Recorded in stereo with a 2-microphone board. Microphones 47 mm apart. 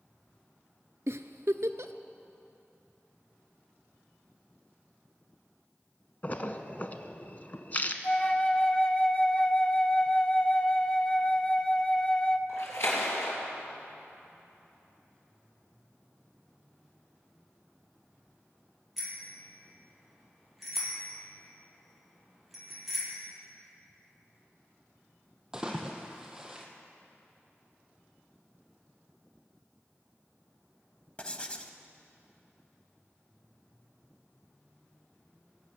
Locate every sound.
1.1 s a giggle: 75° right (ahead or behind), 0.5 m
6.2 s a splash: 40° left (ahead or behind), 0.8 m
8.0 s a flute: 20° left (ahead or behind), 0.7 m
12.5 s a splash: 75° left (ahead or behind), 3.5 m
19.0 s a bicycle bell: 5° left (ahead or behind), 4.5 m
25.5 s a splash: 10° right (ahead or behind), 1.7 m
31.2 s writing: 25° left (ahead or behind), 0.9 m